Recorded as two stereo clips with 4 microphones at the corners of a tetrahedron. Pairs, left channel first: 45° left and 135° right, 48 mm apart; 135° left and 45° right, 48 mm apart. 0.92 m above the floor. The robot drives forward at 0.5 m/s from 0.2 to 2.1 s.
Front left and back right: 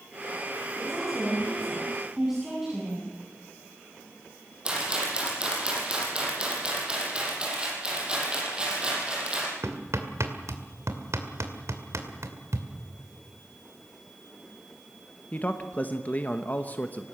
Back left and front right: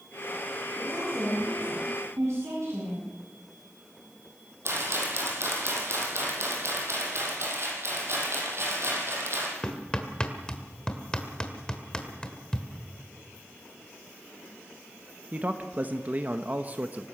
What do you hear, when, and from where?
0.8 s a woman speaking: 55° right, 8 m
4.7 s a rattle: 70° right, 6 m
9.6 s hammering: 150° right, 2 m
15.3 s a man speaking: straight ahead, 1.1 m